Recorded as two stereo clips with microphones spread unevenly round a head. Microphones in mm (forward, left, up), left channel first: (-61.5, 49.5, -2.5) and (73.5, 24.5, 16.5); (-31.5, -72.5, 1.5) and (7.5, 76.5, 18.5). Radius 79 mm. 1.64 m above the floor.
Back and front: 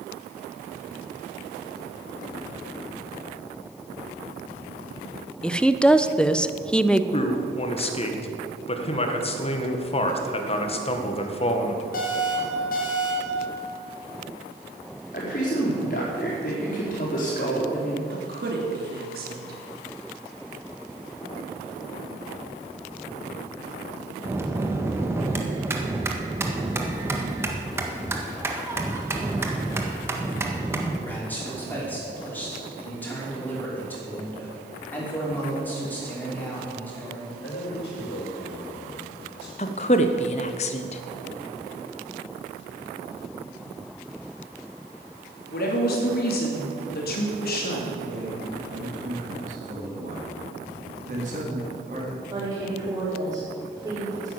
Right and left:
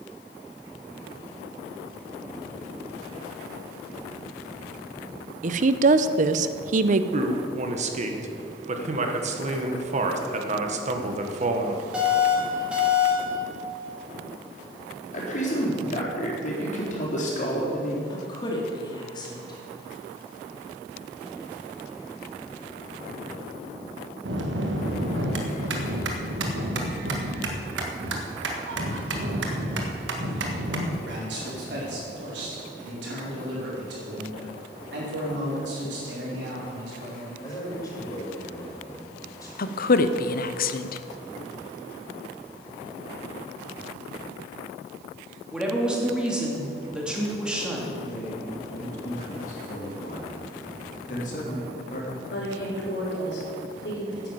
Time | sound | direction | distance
5.4 | a woman speaking | 80° left | 0.7 m
7.1 | a man speaking | 125° left | 1.7 m
11.9 | an alarm | 160° left | 3.5 m
15.1 | a man speaking | 145° right | 4 m
18.1 | a woman speaking | 40° right | 2.5 m
24.2 | a bell | 60° left | 1.7 m
31.0 | a man speaking | 90° left | 5.5 m
37.4 | a man speaking | 175° right | 6 m
39.6 | a woman speaking | 140° right | 0.8 m
45.5 | a woman speaking | 160° left | 3 m
48.0 | a man speaking | 60° right | 3 m
52.3 | a woman speaking | 80° right | 4.5 m